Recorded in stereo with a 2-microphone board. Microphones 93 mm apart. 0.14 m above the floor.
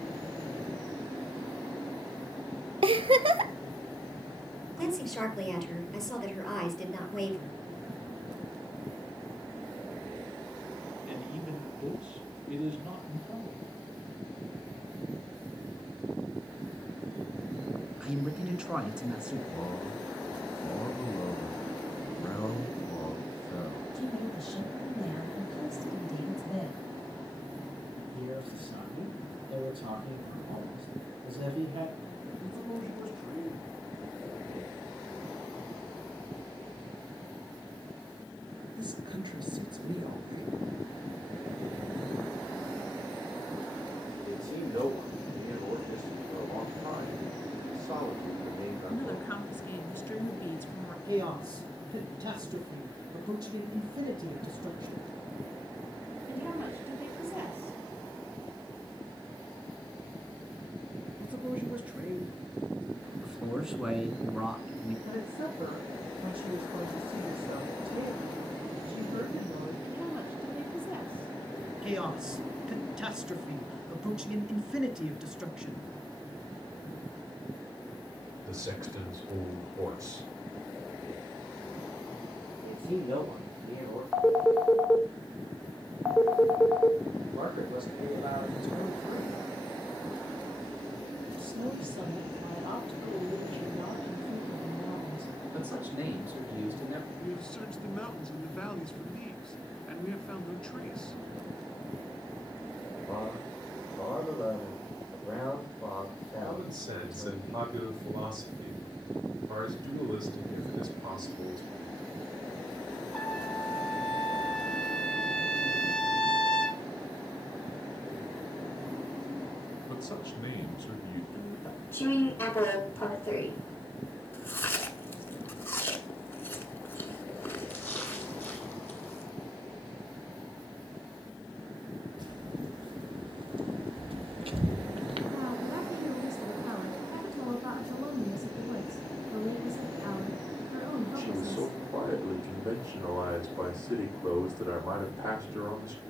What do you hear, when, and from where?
2.8 s a giggle: 75° right (ahead or behind), 0.6 m
4.8 s a woman speaking: 5° left (ahead or behind), 3 m
11.1 s a man speaking: 10° right (ahead or behind), 3.5 m
18.0 s a man speaking: 10° right (ahead or behind), 1.2 m
19.5 s a man speaking: 30° left (ahead or behind), 1.5 m
23.9 s a woman speaking: 5° left (ahead or behind), 5 m
28.0 s a man speaking: 70° right (ahead or behind), 4 m
32.4 s a man speaking: 15° right (ahead or behind), 3 m
38.8 s a woman speaking: 55° right (ahead or behind), 2.5 m
44.2 s a man speaking: 40° right (ahead or behind), 7 m
48.9 s a woman speaking: 20° left (ahead or behind), 1.9 m
51.0 s a man speaking: 45° right (ahead or behind), 3.5 m
56.3 s a woman speaking: 20° right (ahead or behind), 4 m
61.2 s a man speaking: 15° right (ahead or behind), 2.5 m
63.2 s a man speaking: 5° right (ahead or behind), 1.4 m
65.0 s a woman speaking: 70° right (ahead or behind), 5 m
69.8 s a woman speaking: 20° right (ahead or behind), 3.5 m
71.8 s a man speaking: 5° right (ahead or behind), 1.6 m
78.4 s a man speaking: 35° right (ahead or behind), 7.5 m
82.6 s a man speaking: 65° right (ahead or behind), 3.5 m
84.1 s a phone ringing: 10° right (ahead or behind), 0.9 m
87.3 s a man speaking: 70° right (ahead or behind), 5 m
91.3 s a woman speaking: 70° right (ahead or behind), 4.5 m
95.5 s a man speaking: 20° right (ahead or behind), 4.5 m
97.2 s a man speaking: 10° left (ahead or behind), 1.1 m
103.1 s a man speaking: 5° right (ahead or behind), 5.5 m
106.4 s a man speaking: 45° right (ahead or behind), 6.5 m
113.1 s a trumpet: 10° left (ahead or behind), 1.9 m
119.9 s a man speaking: 30° left (ahead or behind), 1.2 m
121.3 s chewing: 25° left (ahead or behind), 1.0 m
127.6 s a splash: 15° left (ahead or behind), 2 m
132.2 s footsteps: 50° right (ahead or behind), 2 m; by 135.2 s 80° right, 1.2 m
135.3 s a woman speaking: 35° right (ahead or behind), 1.2 m
141.2 s a man speaking: 30° right (ahead or behind), 6.5 m